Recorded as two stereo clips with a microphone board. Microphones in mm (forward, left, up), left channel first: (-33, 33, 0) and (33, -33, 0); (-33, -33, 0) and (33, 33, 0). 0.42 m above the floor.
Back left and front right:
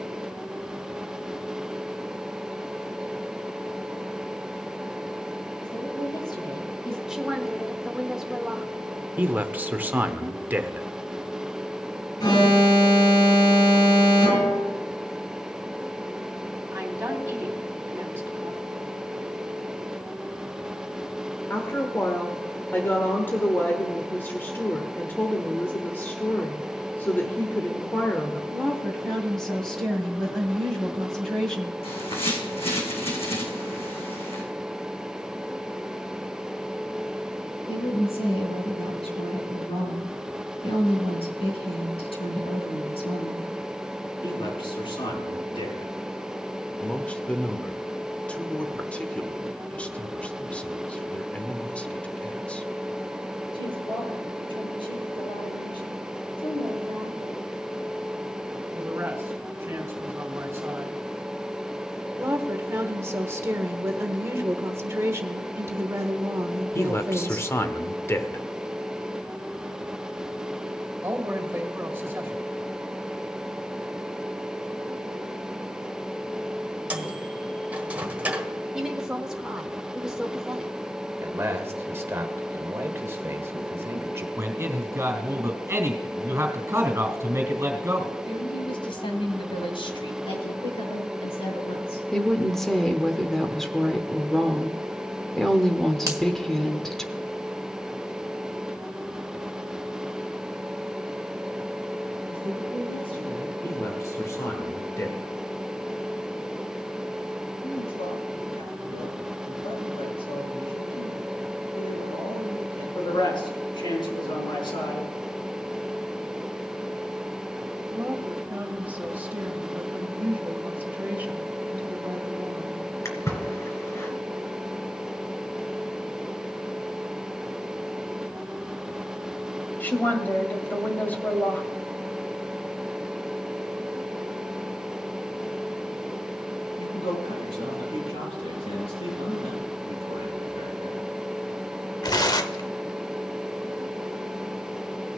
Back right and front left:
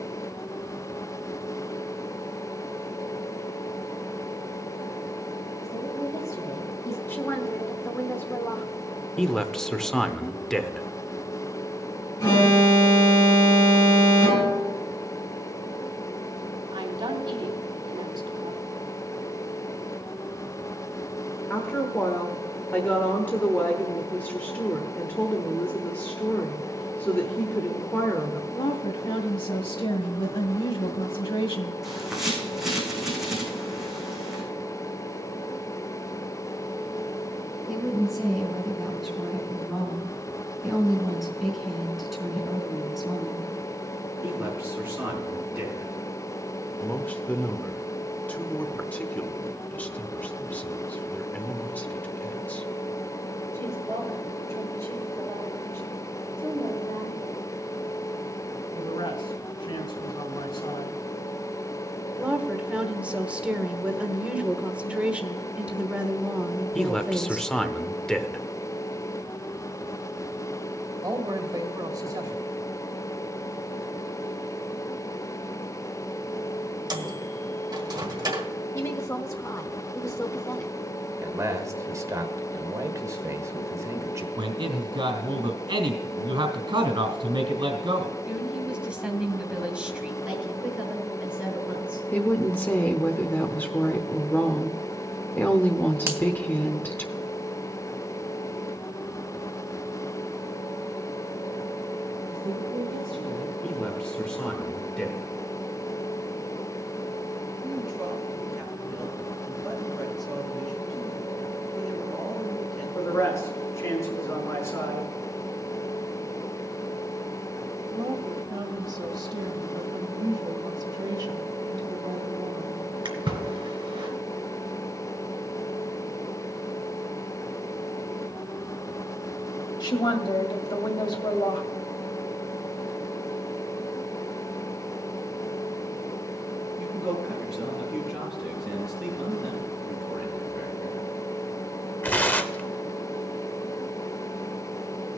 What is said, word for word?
She wanted to pick up the windows were locked. He left Sir Simon dead. I'm done eating, announced Paul. After a while, I got onto the wagon with Mister Stewart and told him Elizabeth's story so that he could inquire of it. Lawford found himself staring with unusual concentration. Say whether that was right or wrong. It only was a big hand turning over in his mind. He left Sir Simon dead. Most the number, two more particularly distinguished themselves for their animosity to cats. Tooth father told the chief the large, two more family. For the rest, chance was on my side. Lawford found himself staring with unusual concentration into the rather long and He left face. Sir Simon dead. All were in favor of secession. He made us almost cry. He was so pathetic. At last, he stopped and wiped his face with his handkerchief. When it has got hold of anything, you have to cut it off to make it let go. The moon was descending the village street. I kept it covered and said it was. They wouldn't say whether that was right or wrong. They only want a big hand to turn. He left Sir Simon dead. Being dropped in Captain Mill and threatened by the Tsar for his imprisonment, for they were all in the tent. For the rest, chance was on my side. Lawford found himself staring with unusual concentration into the rather long. She wondered if the windows were locked. You can go cut yourself a few chopsticks and sleep under them, retorted the director.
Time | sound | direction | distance
5.6 | a woman speaking | 170° left | 2.5 m
7.1 | a woman speaking | 120° right | 1.1 m
9.2 | a man speaking | 60° right | 0.8 m
12.2 | an alarm | 170° left | 4 m
16.7 | a woman speaking | 25° left | 3 m
21.5 | a woman speaking | 175° left | 1.3 m
28.5 | a woman speaking | 140° right | 2 m
31.8 | a bird | 130° left | 3.5 m
37.7 | a woman speaking | 135° left | 4.5 m
44.2 | a man speaking | 115° left | 5.5 m
46.8 | a man speaking | straight behind | 0.9 m
53.5 | a woman speaking | 160° left | 6 m
58.8 | a man speaking | 105° right | 2.5 m
62.1 | a woman speaking | 15° right | 1.1 m
66.8 | a man speaking | 145° left | 0.8 m
71.0 | a man speaking | 15° left | 2.5 m
76.9 | a microwave | 25° left | 1.5 m
78.8 | a woman speaking | 125° right | 1.0 m
81.2 | a man speaking | 10° left | 1.4 m
84.4 | a man speaking | 15° left | 3.5 m
88.3 | a woman speaking | 125° left | 2 m
90.2 | a woman speaking | 125° left | 5 m
92.1 | a woman speaking | 150° right | 0.9 m
96.1 | a finger snap | 5° right | 1.5 m
102.3 | a woman speaking | 145° left | 3 m
103.6 | a man speaking | 150° left | 1.5 m
107.6 | a woman speaking | 140° left | 5 m
113.0 | a man speaking | 165° left | 4.5 m
117.9 | a woman speaking | 25° left | 1.9 m
123.0 | a splash | 80° left | 3 m
129.8 | a woman speaking | 160° right | 2 m
136.8 | a man speaking | 130° left | 6 m
142.0 | tearing paper | 160° left | 0.8 m